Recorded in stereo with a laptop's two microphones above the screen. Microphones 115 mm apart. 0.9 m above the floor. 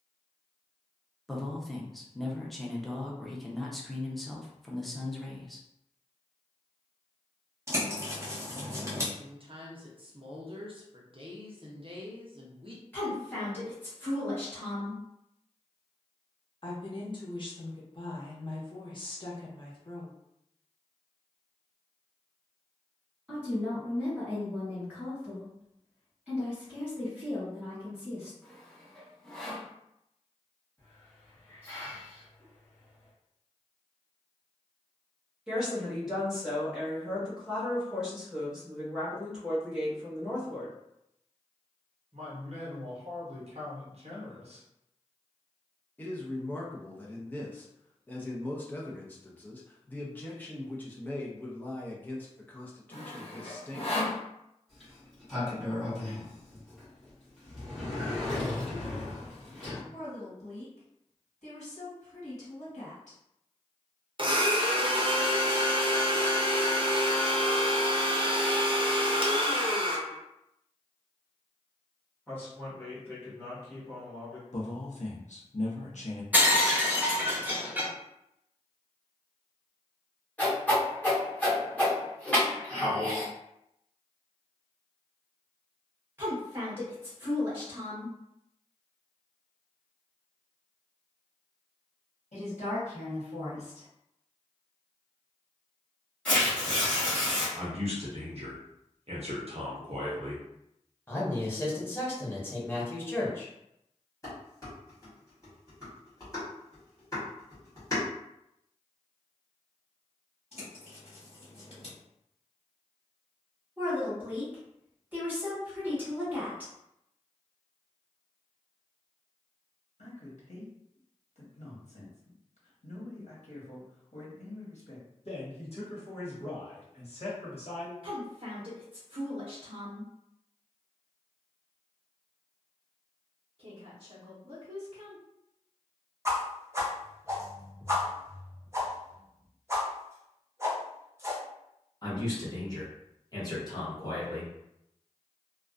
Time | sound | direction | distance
1.3 | a man speaking | centre (ahead or behind) | 0.6 m
7.7 | a bird | 25° right (ahead or behind) | 0.8 m
9.2 | a woman speaking | 45° right (ahead or behind) | 0.6 m
12.9 | a woman speaking | 20° left (ahead or behind) | 1.1 m
16.6 | a woman speaking | 40° left (ahead or behind) | 0.9 m
23.3 | a woman speaking | centre (ahead or behind) | 1.4 m
28.4 | sawing | 5° left (ahead or behind) | 0.7 m
30.8 | a hiss | 15° left (ahead or behind) | 0.9 m
35.5 | a woman speaking | 5° right (ahead or behind) | 1.0 m
42.1 | a man speaking | 55° right (ahead or behind) | 0.9 m
46.0 | a man speaking | 15° left (ahead or behind) | 0.5 m
52.9 | sawing | 55° left (ahead or behind) | 0.7 m
54.7 | a sliding door | centre (ahead or behind) | 1.0 m
59.9 | a woman speaking | 70° left (ahead or behind) | 1.5 m
64.2 | a blender | 45° right (ahead or behind) | 0.6 m
72.3 | a man speaking | 20° left (ahead or behind) | 1.3 m
74.5 | a man speaking | 75° left (ahead or behind) | 0.7 m
76.3 | breaking glass | 15° right (ahead or behind) | 0.6 m
80.4 | a whoosh | 15° left (ahead or behind) | 1.0 m
86.2 | a woman speaking | 20° right (ahead or behind) | 0.8 m
92.3 | a woman speaking | 65° left (ahead or behind) | 1.2 m
96.2 | tearing paper | 10° left (ahead or behind) | 1.4 m
97.6 | a man speaking | 55° right (ahead or behind) | 0.6 m
101.1 | a man speaking | 15° left (ahead or behind) | 1.1 m
104.2 | dishes clattering | 25° left (ahead or behind) | 1.2 m
110.5 | a bird | 55° left (ahead or behind) | 1.4 m
113.8 | a woman speaking | 15° right (ahead or behind) | 1.0 m
120.0 | a man speaking | 70° left (ahead or behind) | 1.1 m
125.2 | a man speaking | 55° left (ahead or behind) | 1.1 m
128.0 | a woman speaking | 45° right (ahead or behind) | 0.6 m
133.6 | a woman speaking | 50° right (ahead or behind) | 0.8 m
136.2 | a whoosh | 25° right (ahead or behind) | 0.6 m
142.0 | a man speaking | 30° left (ahead or behind) | 0.9 m